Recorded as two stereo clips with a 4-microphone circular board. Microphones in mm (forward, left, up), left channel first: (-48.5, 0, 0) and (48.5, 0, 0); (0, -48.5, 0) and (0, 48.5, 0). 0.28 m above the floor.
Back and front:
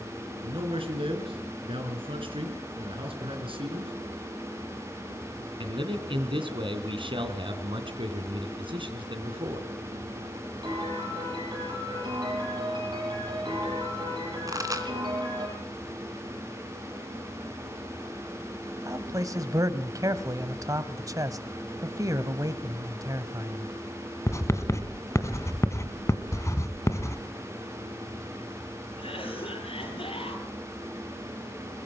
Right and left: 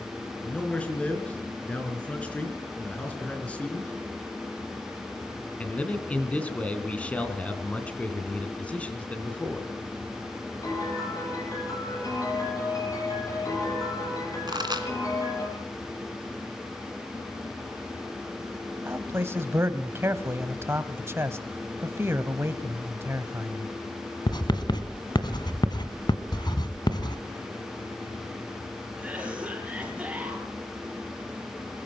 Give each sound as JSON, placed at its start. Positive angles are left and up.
{"t": 0.4, "sound": "a man speaking", "azimuth_deg": -15, "distance_m": 3.5}
{"t": 5.6, "sound": "a man speaking", "azimuth_deg": -15, "distance_m": 2.5}
{"t": 10.6, "sound": "a piano", "azimuth_deg": -35, "distance_m": 8.0}
{"t": 14.5, "sound": "a pop", "azimuth_deg": 50, "distance_m": 2.5}
{"t": 18.9, "sound": "a man speaking", "azimuth_deg": 35, "distance_m": 1.3}
{"t": 24.3, "sound": "writing", "azimuth_deg": -125, "distance_m": 1.5}
{"t": 29.0, "sound": "a cough", "azimuth_deg": 165, "distance_m": 6.0}